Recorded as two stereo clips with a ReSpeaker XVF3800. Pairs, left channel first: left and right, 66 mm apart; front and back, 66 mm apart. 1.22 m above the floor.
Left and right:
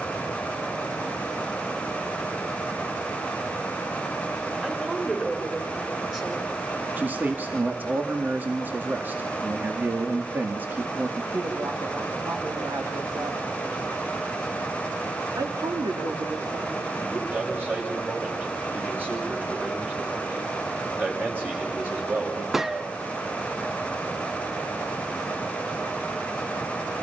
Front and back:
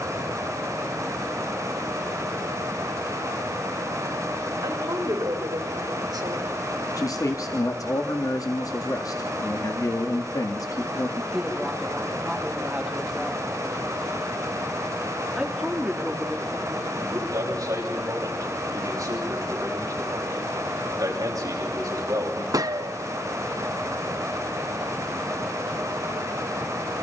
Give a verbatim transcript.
She sleeps and lets all her nerves and muscles rest, and we have the little things keep working. I told you over there. With double sight component, you can see her the range. Nancy did this as well.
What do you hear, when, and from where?
4.6 s a woman speaking: 170° right, 4 m
7.0 s a man speaking: 25° right, 1.9 m
11.3 s a woman speaking: 95° right, 2.5 m
15.4 s a woman speaking: 100° right, 2.5 m
17.0 s a man speaking: 150° right, 8 m
22.5 s a gunshot: 175° right, 0.8 m